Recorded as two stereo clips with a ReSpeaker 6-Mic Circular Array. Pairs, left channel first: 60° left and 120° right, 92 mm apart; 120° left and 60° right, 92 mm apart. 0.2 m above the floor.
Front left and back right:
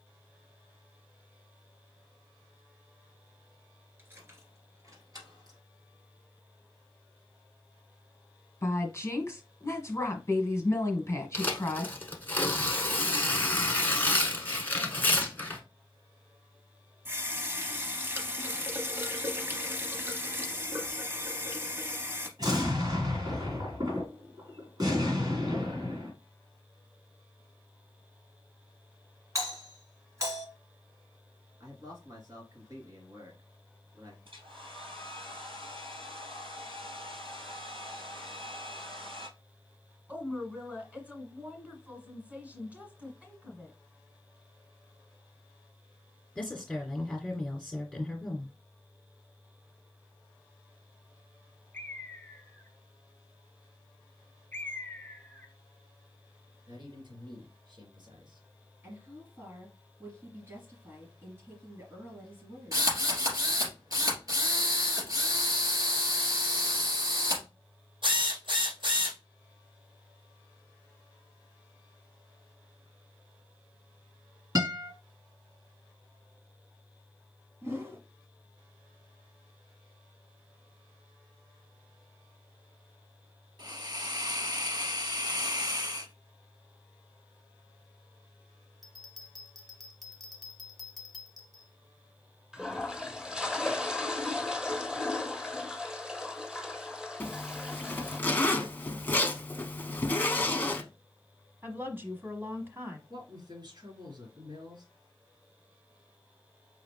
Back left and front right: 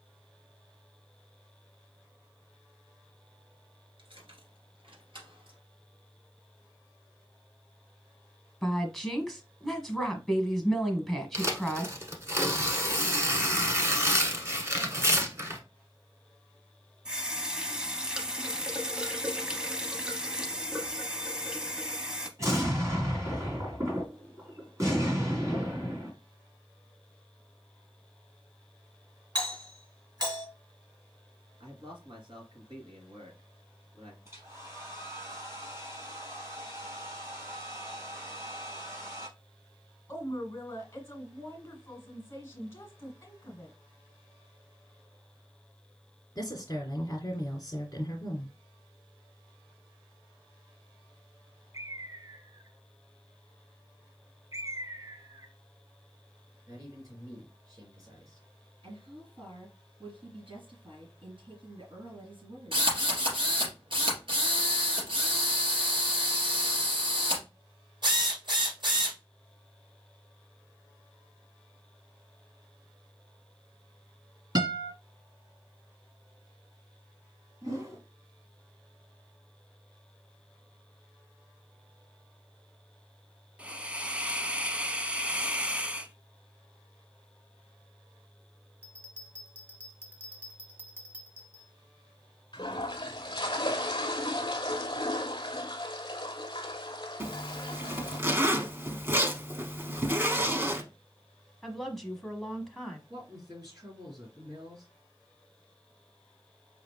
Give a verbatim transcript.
By jinks, that's right, Bailey's milling patch, he cried. I'd lost myself completely in work, but I... Oh, Marilla, it's a wonderful sensation just to think of it. Missus Sterling had her meal served in her room. Not even to me, she emphasized. And how far would he be justified in taking the Earl at his word? I've loved you for a long time. What with those troubles at the mills?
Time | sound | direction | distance
4.0 | keys jangling | 55° right | 1.7 m
8.6 | a woman speaking | 30° left | 1.3 m
11.3 | tearing paper | 5° right | 1.0 m
17.1 | a running tap | 130° right | 0.8 m
22.4 | an explosion | 100° right | 2.5 m
29.4 | a doorbell | 75° right | 2.5 m
31.6 | a man speaking | 80° right | 2.5 m
34.2 | a hair dryer | 115° right | 2.5 m
40.1 | a woman speaking | 170° left | 1.4 m
46.4 | a woman speaking | 130° left | 1.4 m
51.7 | a bird | 5° right | 0.9 m
56.7 | a man speaking | 105° right | 3 m
58.8 | a woman speaking | 65° right | 3 m
62.7 | a drill | 75° right | 3 m
68.0 | a drill | 95° right | 3.5 m
74.5 | a guitar | 80° right | 2 m
77.6 | a whoosh | 75° right | 1.4 m
83.6 | a hiss | 130° right | 0.5 m
88.8 | a bell | 30° right | 0.9 m
92.5 | a toilet flushing | 155° left | 0.9 m
97.2 | a zipper | straight ahead | 0.6 m
101.6 | a woman speaking | 155° right | 1.1 m
103.1 | a woman speaking | 95° right | 2.5 m